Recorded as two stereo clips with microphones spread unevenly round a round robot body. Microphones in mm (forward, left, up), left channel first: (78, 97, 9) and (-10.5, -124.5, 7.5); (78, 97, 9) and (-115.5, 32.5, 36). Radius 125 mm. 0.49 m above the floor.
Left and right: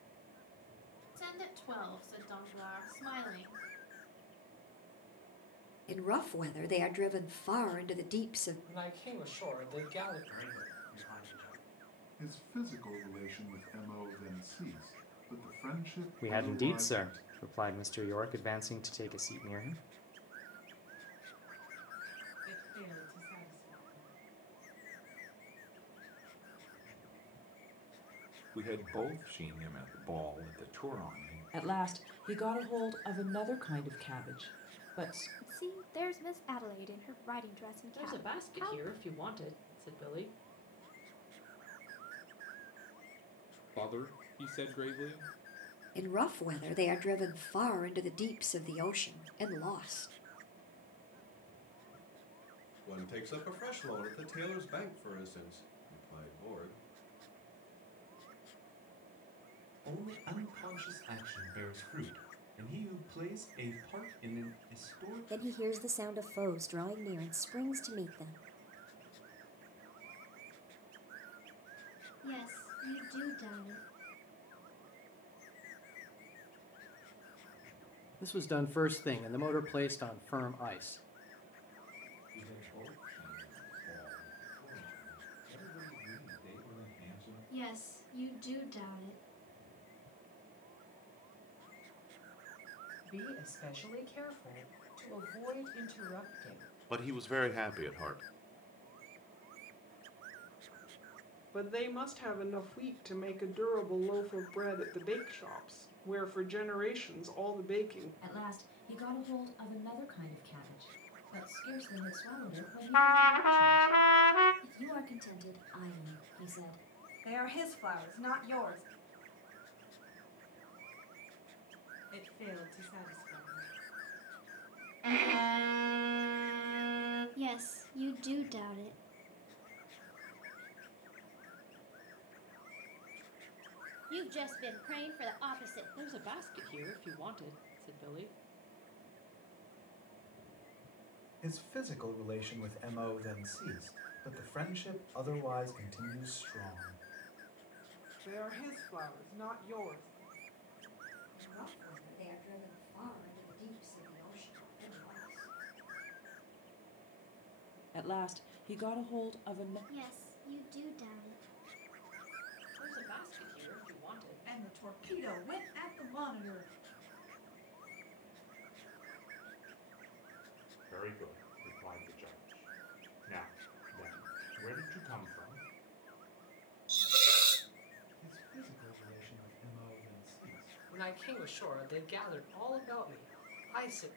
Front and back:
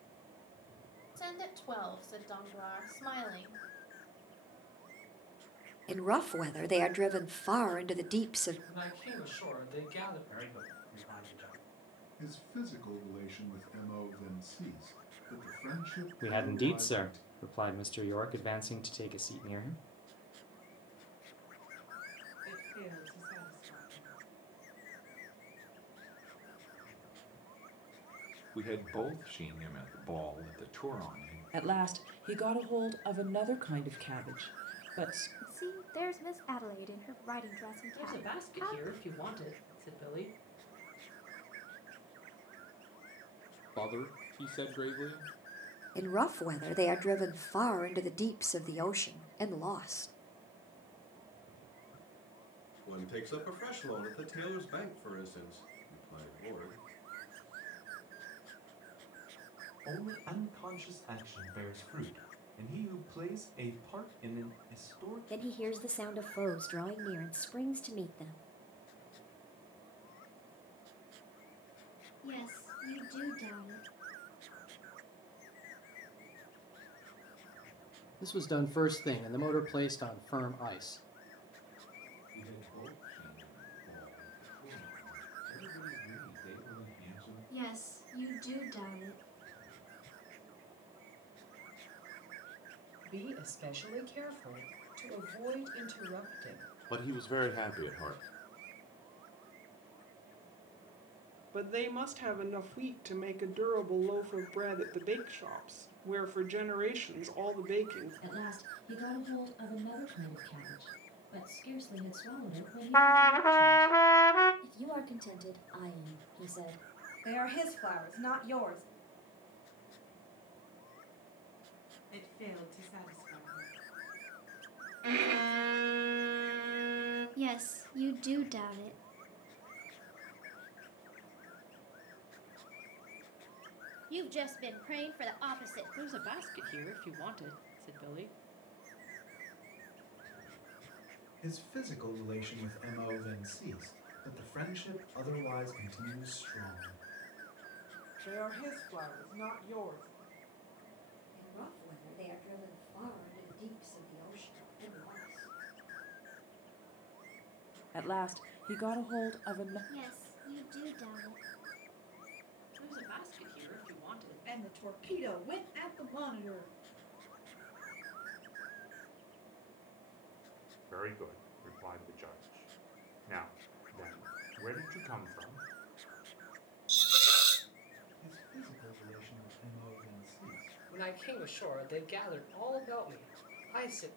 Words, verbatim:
Send at twelve, said Danglars, smiling. In rough weather, they are driven far into the deeps of... When I came ashore, the Gallagher was hard to tell. His physical relation with M O then ceased, but the friendship... We had indeed, sir, replied Mister York, advancing to take a seat near him. It failed to satisfy. We had both seen him at the ball at the Turon. At last, he got a hold of another kind of cabbage, but... See, there's Miss Adelaide in her riding dress and cap. There's a basket How? here if you want it, said Billy. Father, he said gravely. In rough weather, they are driven far into the deeps of the ocean and lost. One takes up a fresh loan at the Taylor's Bank, for instance, replied Ward. Only unconscious action bears fruit, and he who plays a part in an historic... Then he hears the sound of foes drawing near and springs to meet them. Yes, you do, Downy. This was done first thing, and the motor placed on firm ice. Yes, you do, Downy. Be especially careful to avoid interrupting. But he was very happy at heart. But they must have enough wheat to make a durable loaf of bread at the bake shops, where for generations all the baking... At last, he got a hold of another kind of cabbage, but scarcely had swallowed it when he... If you are contented, I am, he said. They are his flowers, not yours. It failed to satisfy me. Yes, you do doubt it. You've just been praying for the opposite. There's a basket here if you want it, said Billy. His physical relation with M O then ceased, but the friendship otherwise continues strong. They are his flowers, not yours. In rough weather, they are driven far into the deeps of the ocean and lost. At last, he got a hold of a... Yes, you do, darling. There's a basket here if you want it. And the torpedo went at the monitor. Very good, replied the judge. Now, then, where did you come from? When I came ashore, they gathered all about me. I sit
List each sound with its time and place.
1.2 s a woman speaking: 90° left, 2.5 m
5.9 s a woman speaking: 100° left, 1.0 m
8.7 s a man speaking: 5° right, 4 m
10.3 s a man speaking: 80° left, 6 m
12.2 s a man speaking: 15° right, 4 m
16.2 s a man speaking: 5° left, 0.9 m
22.4 s a woman speaking: 60° left, 5.5 m
28.6 s a man speaking: 45° right, 1.1 m
31.5 s a woman speaking: 155° left, 1.2 m
35.4 s a woman speaking: 15° left, 0.7 m
38.0 s a woman speaking: straight ahead, 1.6 m
43.8 s a man speaking: 40° left, 0.7 m
46.0 s a woman speaking: 65° left, 0.8 m
52.9 s a man speaking: 25° left, 2.5 m
59.9 s a man speaking: 80° right, 1.6 m
65.3 s a woman speaking: 45° right, 0.7 m
72.2 s a woman speaking: 65° left, 6.5 m
78.2 s a man speaking: 5° right, 0.8 m
82.3 s a man speaking: 30° left, 3.5 m
87.5 s a woman speaking: 90° left, 6.5 m
93.0 s a woman speaking: 145° left, 2.5 m
96.9 s a man speaking: 25° right, 0.8 m
101.5 s a woman speaking: 155° left, 1.5 m
108.2 s a woman speaking: 55° left, 6.5 m
112.9 s a trumpet: 90° left, 0.8 m
114.6 s a woman speaking: 80° left, 2 m
117.2 s a woman speaking: 60° left, 2.5 m
122.1 s a woman speaking: 35° left, 3.5 m
125.0 s a violin: 110° right, 1.2 m
127.4 s a woman speaking: 145° right, 0.8 m
134.1 s a woman speaking: 135° right, 0.9 m
136.0 s a woman speaking: 150° right, 0.9 m
141.4 s a man speaking: 10° right, 2.5 m
148.2 s a woman speaking: 10° right, 1.4 m
151.3 s a woman speaking: 70° left, 3 m
157.9 s a woman speaking: 70° left, 0.7 m
159.9 s a woman speaking: 120° right, 0.9 m
162.8 s a woman speaking: 155° right, 1.7 m
164.4 s a woman speaking: 65° left, 5.5 m
170.9 s a man speaking: 120° left, 1.7 m
176.9 s a hiss: 165° right, 0.6 m
178.2 s a man speaking: 70° left, 5.5 m
180.9 s a man speaking: 55° left, 1.6 m